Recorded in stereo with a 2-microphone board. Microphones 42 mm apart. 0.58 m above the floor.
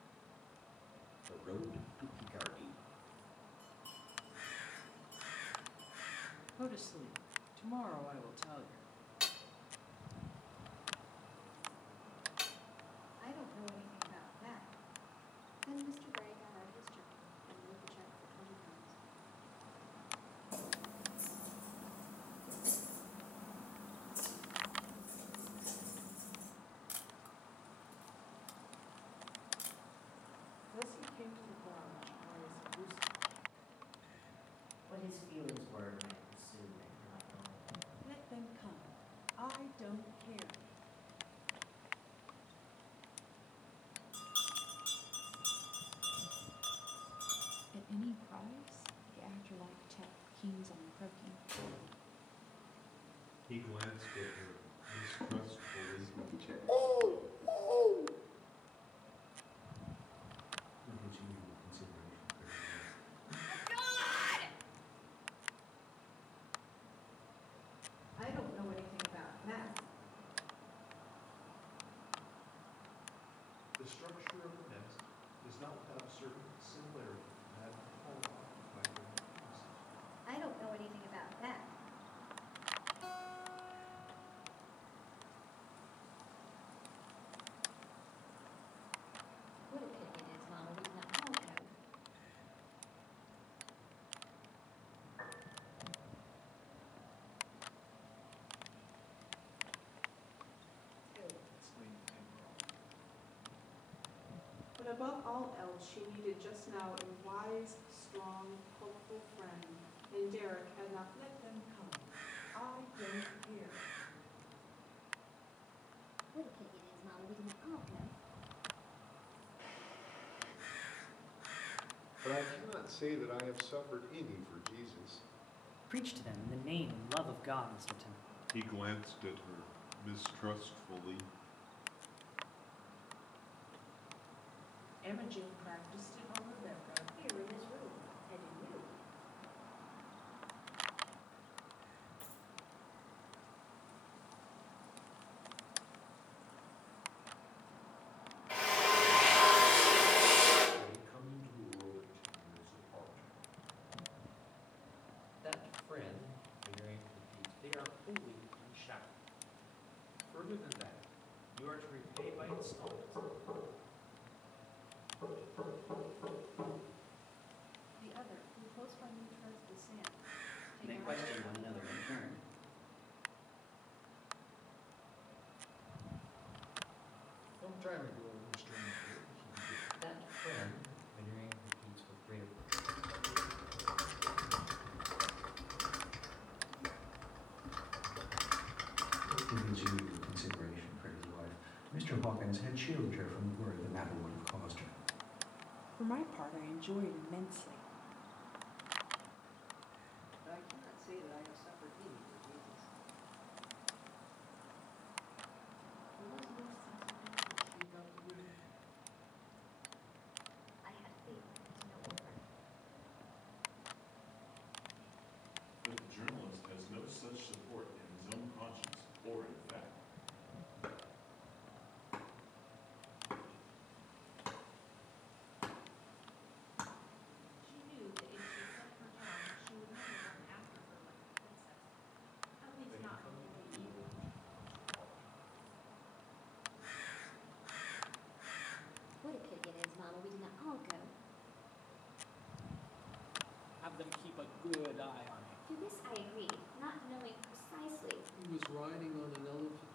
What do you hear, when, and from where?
1.3 s a man speaking: 10° right (ahead or behind), 1.8 m
3.6 s a bell: 75° left (ahead or behind), 4.5 m
6.6 s a woman speaking: 30° left (ahead or behind), 0.9 m
9.2 s hammering: 15° right (ahead or behind), 0.6 m
13.2 s a woman speaking: 15° right (ahead or behind), 1.3 m
15.7 s a woman speaking: centre (ahead or behind), 1.3 m
20.5 s keys jangling: 75° left (ahead or behind), 3.5 m
26.9 s a camera shutter: 50° right (ahead or behind), 0.7 m
30.7 s a woman speaking: 50° left (ahead or behind), 1.8 m
34.9 s a man speaking: 70° left (ahead or behind), 5 m
38.0 s a woman speaking: 35° left (ahead or behind), 0.9 m
44.1 s a bell: 45° left (ahead or behind), 1.9 m
47.7 s a woman speaking: 20° left (ahead or behind), 0.6 m
51.5 s a gunshot: 40° left (ahead or behind), 2.0 m
53.5 s a man speaking: 15° right (ahead or behind), 2.5 m
55.2 s a squeak: 20° right (ahead or behind), 1.2 m
56.7 s a bird: 45° left (ahead or behind), 0.6 m
60.9 s a man speaking: 70° left (ahead or behind), 4 m
63.5 s a shout: 10° left (ahead or behind), 0.6 m
68.2 s a woman speaking: 45° left (ahead or behind), 1.6 m
73.8 s a man speaking: 45° left (ahead or behind), 1.7 m
80.3 s a woman speaking: 25° right (ahead or behind), 0.9 m
83.0 s a guitar: 15° left (ahead or behind), 2 m
89.7 s a woman speaking: 30° left (ahead or behind), 1.7 m
95.2 s a piano: 70° left (ahead or behind), 2 m
101.0 s a man speaking: 65° left (ahead or behind), 1.7 m
104.8 s a woman speaking: centre (ahead or behind), 1.5 m
111.1 s a woman speaking: 70° left (ahead or behind), 3 m
116.3 s a woman speaking: 25° right (ahead or behind), 0.6 m
119.6 s a drawer: 65° left (ahead or behind), 1.4 m
122.2 s a man speaking: 10° right (ahead or behind), 1.4 m
125.9 s a man speaking: centre (ahead or behind), 0.6 m
128.5 s a man speaking: 35° left (ahead or behind), 0.8 m
135.0 s a woman speaking: 25° left (ahead or behind), 1.7 m
137.2 s a woman speaking: 45° left (ahead or behind), 2.5 m
142.2 s a dropped coin: 60° left (ahead or behind), 2.5 m
148.5 s a drill: 35° left (ahead or behind), 3 m
150.8 s a man speaking: 80° left, 3.5 m
155.4 s a man speaking: 5° right (ahead or behind), 2.5 m
157.6 s a man speaking: 40° left (ahead or behind), 1.8 m
162.2 s knocking: 60° left (ahead or behind), 4 m
168.0 s a woman speaking: 35° left (ahead or behind), 1.3 m
170.8 s a man speaking: 40° left (ahead or behind), 2.5 m
177.6 s a man speaking: centre (ahead or behind), 1.9 m
180.0 s a man speaking: 40° left (ahead or behind), 3 m
182.6 s typing on a keyboard: 30° right (ahead or behind), 0.8 m
189.5 s a man speaking: 30° left (ahead or behind), 3 m
196.0 s a woman speaking: 30° left (ahead or behind), 0.6 m
200.4 s a man speaking: 15° right (ahead or behind), 0.9 m
206.2 s a woman speaking: 65° left (ahead or behind), 4 m
210.8 s a woman speaking: 10° left (ahead or behind), 2.5 m
215.8 s a man speaking: 80° left, 4 m
220.8 s chopping: 75° left (ahead or behind), 1.4 m
227.6 s a woman speaking: 45° left (ahead or behind), 1.6 m
232.9 s a man speaking: 80° left, 3.5 m
239.2 s a woman speaking: 25° left (ahead or behind), 1.2 m
243.8 s a man speaking: 20° left (ahead or behind), 0.7 m
245.7 s a woman speaking: 55° left (ahead or behind), 4 m
248.4 s a woman speaking: centre (ahead or behind), 1.2 m